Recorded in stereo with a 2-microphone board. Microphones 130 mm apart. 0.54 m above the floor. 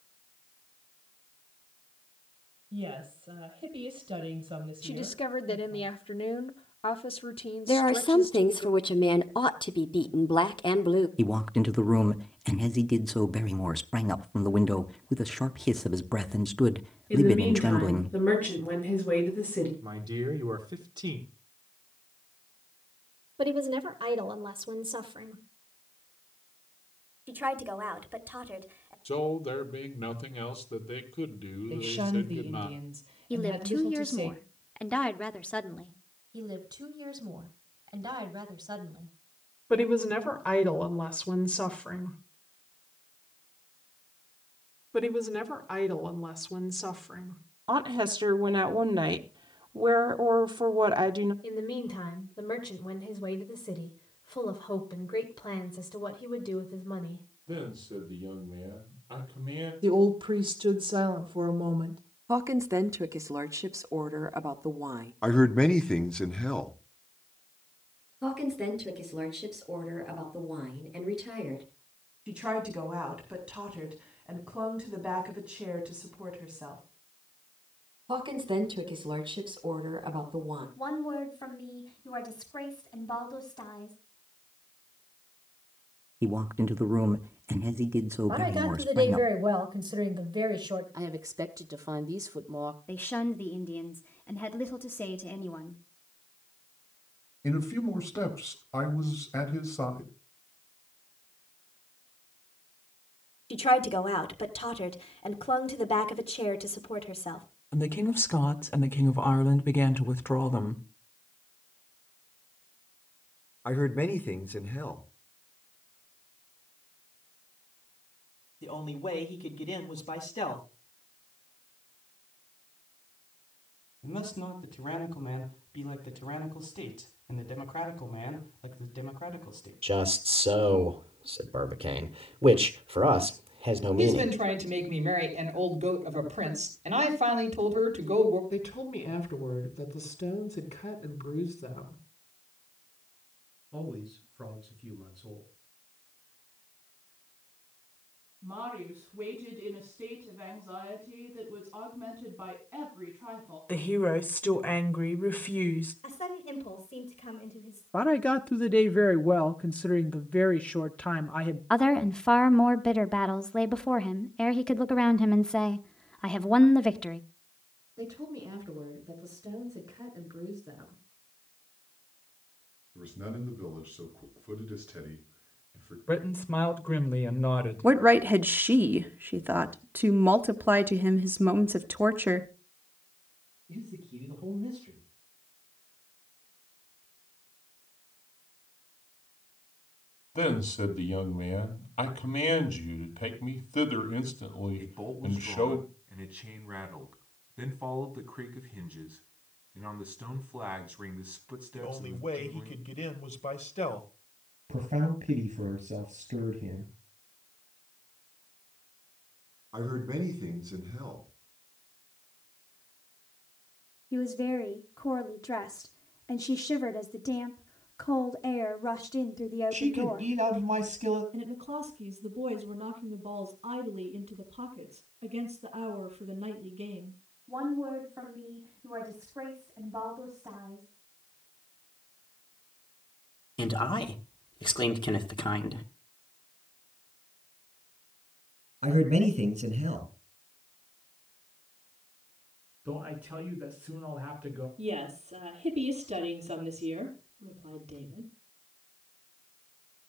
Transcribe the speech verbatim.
Yes, uh, hippie is studying some this She year. discovered that in the afternoon, office routines There are some stretches to things for which a man ought to be beaten black and blue. He walked into the room, and as he did so, Barrymore sprang up from the window with a sharp hiss of his breath and stood, In the livid and meantime, trembling. the merchant went his way to the city. My dear, you are fifteen. But he was never idle unless when suffering. She tried to go out, but tottered. So, there being nothing else that they could do, They they shunned said the goodnight. Indians. He and lived had two little to years say. more and died rather suddenly. He lived two years more and died rather suddenly. But he was never idle unless when suffering. But he was never idle unless when suffering. Aunt Hester went out one night, where or for what I do not. In the meantime, the merchant went his way to the city, full of hope and great plans as to what he would do with his money. Then said the young man, I command. The old priest stood silent for a moment. Hawkins then took his lordship's order about the wine. I heard many things in hell. Hawkins then took his lordship's order about the wine and retired. She tried to go out, but tottered and clung to the back of a chair to support herself. Hawkins then took his lordship's order about the wine. One word from me, you are disgraced, and Baldos dies. He walked into the room, and as he did so, But I got Barrymore through the day sprang up. very well, considering the very short. I have expected to find these footmarks. They shunned the Indians and had little to say to anyone. In a few more steps, I was at his side. She tried to go out, but tottered and clung to the back of a chair to support herself. And the King of Scots and the King of Ireland began to withdraw them. I heard many things in hell. The only way he could get in was by stealth. And must not the tyrannical man be like the tyrannical state, and the democratical man like the democratical state? Just so, said Barbicane, which, for us, has no He's meaning. He's been trying to make me marry an old goat of a prince, and I finally told her to go work. They told me afterward that the stones had cut and bruised them. Always frogs a few months old. Marius waited in a state of anxiety that was augmented by every trifle. The hero, still angry, refused. A sudden impulse seemed to come into his... But I got through the day very well, considering the very short time I had... Other and far more bitter battles lay before him, ere he could look around him and say, I have won the victory. They told me afterward that the stones had cut and bruised them. There was none in the village so quick-footed as Teddy. Breton smiled grimly and nodded. What right had she, she thought, to multiply to him his moments of torture? Is the key to the whole mystery. Then said the young man, I command you to take me thither instantly. A bolt was and drawn, show... and a chain rattled. Then followed the creak of hinges, and on the stone flags rang the footsteps. The only way he could get in was by stealth. Profound pity for herself stirred him. I heard many things in hell. He was very poorly dressed, and she shivered as the damp, cold air rushed in through the open she door. She could eat out of my skillet. And at M'Closkey's, the boys were knocking the balls idly into the pockets against the hour for the nightly game. One word from me, you are disgraced, and Baldos dies. And I, exclaimed Kenneth the Kind. I heard many things in hell. Don't I tell you that soon I'll have to go? Yes, uh, Hippie is studying some this year, replied David.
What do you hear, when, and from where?
2.7 s a woman speaking: 45° right (ahead or behind), 2.5 m
4.8 s a woman speaking: 45° left (ahead or behind), 1.0 m
7.7 s a woman speaking: 40° left (ahead or behind), 0.9 m
11.2 s a man speaking: centre (ahead or behind), 0.7 m
17.1 s a woman speaking: 15° left (ahead or behind), 8 m
19.8 s a man speaking: 35° right (ahead or behind), 1.5 m
23.4 s a woman speaking: 45° right (ahead or behind), 1.5 m
27.3 s a woman speaking: 15° right (ahead or behind), 1.5 m
29.1 s a man speaking: 50° left (ahead or behind), 1.6 m
31.7 s a woman speaking: 55° right (ahead or behind), 2 m
33.3 s a woman speaking: 10° left (ahead or behind), 0.8 m
36.3 s a woman speaking: 35° right (ahead or behind), 3 m
39.7 s a woman speaking: 10° left (ahead or behind), 2 m
44.9 s a woman speaking: centre (ahead or behind), 1.7 m
47.7 s a woman speaking: 40° right (ahead or behind), 1.1 m
51.4 s a woman speaking: 35° left (ahead or behind), 1.9 m
57.5 s a man speaking: 30° right (ahead or behind), 9 m
59.8 s a woman speaking: 45° right (ahead or behind), 1.9 m
62.3 s a woman speaking: 25° right (ahead or behind), 0.9 m
65.2 s a man speaking: 5° left (ahead or behind), 0.8 m
68.2 s a woman speaking: centre (ahead or behind), 7.5 m
72.3 s a woman speaking: 10° right (ahead or behind), 5 m
78.1 s a woman speaking: 40° right (ahead or behind), 4 m
80.8 s a woman speaking: 35° left (ahead or behind), 5 m
86.2 s a man speaking: 20° right (ahead or behind), 0.6 m
88.3 s a woman speaking: 40° right (ahead or behind), 2.5 m
90.9 s a woman speaking: 30° right (ahead or behind), 0.9 m
92.9 s a woman speaking: 15° left (ahead or behind), 1.2 m
97.4 s a man speaking: 25° left (ahead or behind), 3 m
103.5 s a woman speaking: 50° left (ahead or behind), 1.6 m
107.7 s a woman speaking: 20° left (ahead or behind), 1.2 m
113.7 s a man speaking: 15° left (ahead or behind), 1.1 m
118.6 s a man speaking: 70° left (ahead or behind), 3.5 m
124.0 s a man speaking: 70° left (ahead or behind), 3 m
129.8 s a man speaking: 50° right (ahead or behind), 1.5 m
134.0 s a woman speaking: 70° right (ahead or behind), 4.5 m
138.5 s a woman speaking: 65° left (ahead or behind), 5 m
143.7 s a man speaking: centre (ahead or behind), 7 m
148.4 s a woman speaking: 15° right (ahead or behind), 4.5 m
153.7 s a woman speaking: 15° left (ahead or behind), 1.7 m
156.0 s a woman speaking: 65° left (ahead or behind), 3 m
157.9 s a woman speaking: 10° left (ahead or behind), 0.6 m
161.7 s a woman speaking: 5° left (ahead or behind), 0.8 m
168.0 s a woman speaking: 25° right (ahead or behind), 7.5 m
172.9 s a man speaking: 10° right (ahead or behind), 8.5 m
176.1 s a man speaking: 15° left (ahead or behind), 1.6 m
177.8 s a woman speaking: 15° right (ahead or behind), 0.9 m
183.7 s a man speaking: 45° right (ahead or behind), 4 m
190.3 s a man speaking: 75° left (ahead or behind), 2.5 m
194.8 s a man speaking: 10° right (ahead or behind), 3.5 m
201.7 s a man speaking: 65° left (ahead or behind), 1.8 m
204.7 s a man speaking: 75° right (ahead or behind), 3.5 m
209.7 s a man speaking: 30° right (ahead or behind), 5.5 m
214.1 s a woman speaking: 25° left (ahead or behind), 1.1 m
219.7 s a woman speaking: 75° right (ahead or behind), 3.5 m
221.3 s a woman speaking: 60° right (ahead or behind), 4.5 m
227.5 s a woman speaking: 20° right (ahead or behind), 4 m
233.6 s a man speaking: 40° left (ahead or behind), 1.5 m
238.8 s a man speaking: 70° right (ahead or behind), 2.5 m
242.8 s a man speaking: 10° right (ahead or behind), 7 m
244.8 s a woman speaking: 60° right (ahead or behind), 6.5 m